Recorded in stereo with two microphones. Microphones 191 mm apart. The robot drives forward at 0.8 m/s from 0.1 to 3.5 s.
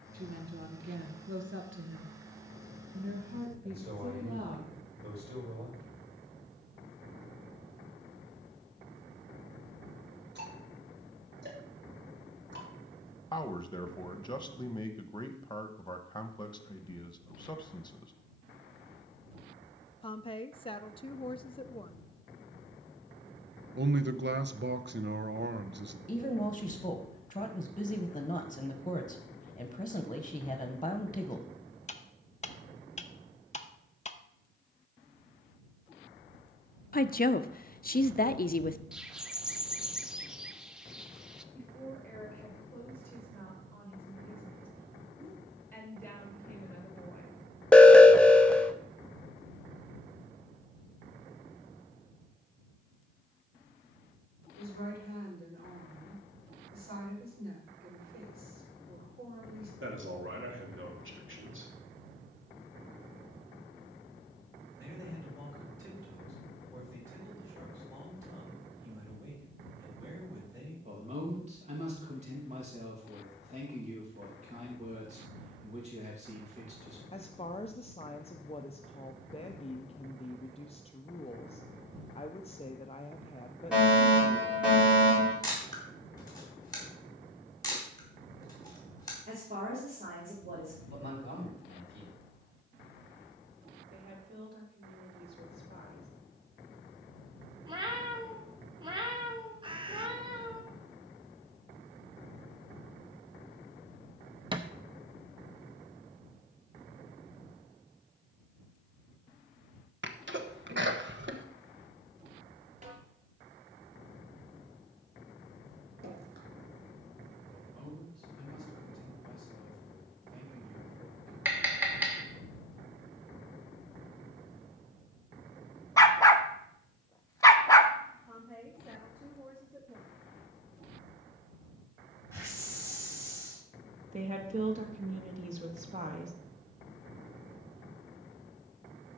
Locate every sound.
0.1 s a woman speaking: 45° right (ahead or behind), 2.0 m
3.6 s a man speaking: 55° right (ahead or behind), 6 m
10.3 s ticking: 60° right (ahead or behind), 3.5 m
13.3 s a man speaking: 20° left (ahead or behind), 1.0 m
20.0 s a woman speaking: 25° left (ahead or behind), 0.5 m
23.8 s a man speaking: 60° right (ahead or behind), 0.7 m
26.1 s a woman speaking: 20° left (ahead or behind), 1.0 m
31.9 s cutlery clinking: 35° left (ahead or behind), 0.7 m
36.9 s a woman speaking: 45° left (ahead or behind), 0.5 m
38.9 s a bird: 5° right (ahead or behind), 0.5 m
41.5 s a woman speaking: 10° left (ahead or behind), 5 m
47.7 s an alarm: 5° left (ahead or behind), 0.6 m
54.6 s a woman speaking: 50° right (ahead or behind), 5.5 m
59.8 s a man speaking: 80° right, 2 m
64.8 s a man speaking: 15° right (ahead or behind), 6.5 m
70.8 s a man speaking: 35° right (ahead or behind), 2.5 m
77.1 s a woman speaking: 30° left (ahead or behind), 0.6 m
83.7 s a fire alarm: 5° right (ahead or behind), 6 m
85.4 s a camera shutter: 20° left (ahead or behind), 4 m
89.3 s a woman speaking: 40° right (ahead or behind), 3 m
90.9 s a man speaking: 60° right (ahead or behind), 5.5 m
93.9 s a woman speaking: 55° right (ahead or behind), 5.5 m
97.7 s a cat meowing: 25° right (ahead or behind), 1.8 m
99.6 s a bird: 25° right (ahead or behind), 0.6 m
104.5 s a thud: 25° right (ahead or behind), 0.7 m
110.0 s a sneeze: 65° right (ahead or behind), 1.2 m
112.8 s a snare drum: 35° right (ahead or behind), 2 m
116.0 s dripping: 55° right (ahead or behind), 2.5 m
117.5 s a man speaking: 5° left (ahead or behind), 6.5 m
121.5 s tapping: 10° right (ahead or behind), 2 m
126.0 s a dog barking: 15° left (ahead or behind), 0.7 m
128.3 s a woman speaking: 5° right (ahead or behind), 3.5 m
132.3 s a hiss: 15° right (ahead or behind), 3 m
134.1 s a woman speaking: 35° right (ahead or behind), 1.3 m